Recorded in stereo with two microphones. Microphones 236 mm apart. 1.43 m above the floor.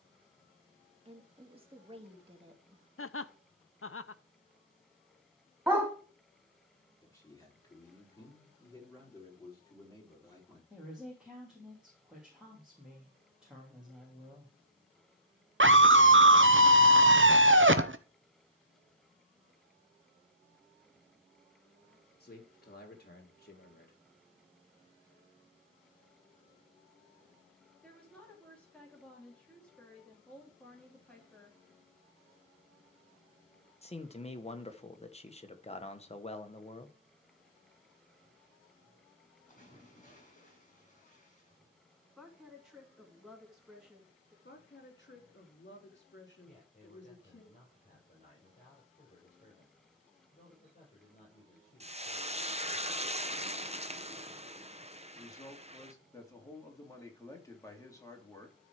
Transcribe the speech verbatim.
And it was the way you did it. She had to leave him, yet rather it was to enable thy heart. There is a countenance which haunts me, turn as I will. Sleep till I return, she murmured. There was not a worse vagabond in Shrewsbury than old Barney the Piper. It seemed to me wonderful that she should have got on so well in the world. Buck had a trick of love expression. Buck had a trick of love expression. Yeah, they were desperate enough to pass the night without further disturbance, though the professor did not usually choose. The result was that the whole of the money collected by his hard work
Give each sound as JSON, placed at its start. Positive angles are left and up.
{"t": 1.1, "sound": "a woman speaking", "side_deg": -25, "distance_m": 2.0}
{"t": 3.0, "sound": "laughter", "side_deg": 60, "distance_m": 0.7}
{"t": 5.7, "sound": "a dog barking", "side_deg": -10, "distance_m": 3.5}
{"t": 7.0, "sound": "a man speaking", "side_deg": 15, "distance_m": 5.0}
{"t": 10.7, "sound": "a woman speaking", "side_deg": 0, "distance_m": 3.0}
{"t": 15.6, "sound": "a scream", "side_deg": -55, "distance_m": 0.6}
{"t": 22.2, "sound": "a man speaking", "side_deg": 40, "distance_m": 1.7}
{"t": 27.8, "sound": "a woman speaking", "side_deg": 5, "distance_m": 2.5}
{"t": 33.8, "sound": "a man speaking", "side_deg": 25, "distance_m": 1.3}
{"t": 39.5, "sound": "a splash", "side_deg": 30, "distance_m": 6.5}
{"t": 42.2, "sound": "a woman speaking", "side_deg": 0, "distance_m": 2.5}
{"t": 44.5, "sound": "a woman speaking", "side_deg": 50, "distance_m": 2.5}
{"t": 46.5, "sound": "a man speaking", "side_deg": 35, "distance_m": 6.0}
{"t": 51.8, "sound": "frying", "side_deg": -25, "distance_m": 0.7}
{"t": 55.1, "sound": "a man speaking", "side_deg": 15, "distance_m": 3.0}